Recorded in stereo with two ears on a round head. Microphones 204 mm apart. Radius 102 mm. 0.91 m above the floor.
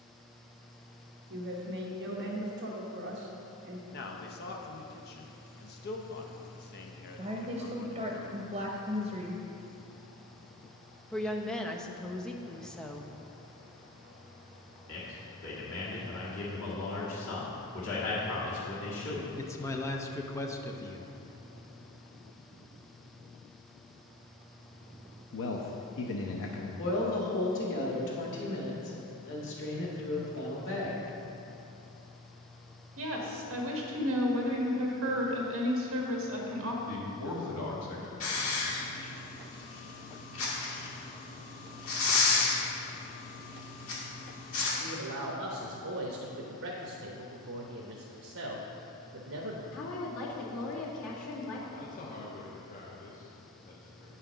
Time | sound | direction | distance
1.3 | a woman speaking | 50° right (ahead or behind) | 1.3 m
3.9 | a man speaking | 45° left (ahead or behind) | 0.9 m
7.2 | a woman speaking | 25° right (ahead or behind) | 0.7 m
11.1 | a woman speaking | 5° left (ahead or behind) | 0.5 m
14.9 | a man speaking | 65° left (ahead or behind) | 1.8 m
19.4 | a man speaking | 15° left (ahead or behind) | 0.6 m
25.3 | a man speaking | 60° left (ahead or behind) | 0.6 m
26.8 | a woman speaking | 55° left (ahead or behind) | 1.9 m
33.0 | a woman speaking | 60° right (ahead or behind) | 1.3 m
36.9 | a man speaking | 65° left (ahead or behind) | 1.9 m
38.2 | a hiss | 65° left (ahead or behind) | 1.9 m
44.8 | a man speaking | 60° right (ahead or behind) | 0.7 m
49.7 | a woman speaking | 70° left (ahead or behind) | 2.0 m
51.7 | a man speaking | 35° left (ahead or behind) | 0.9 m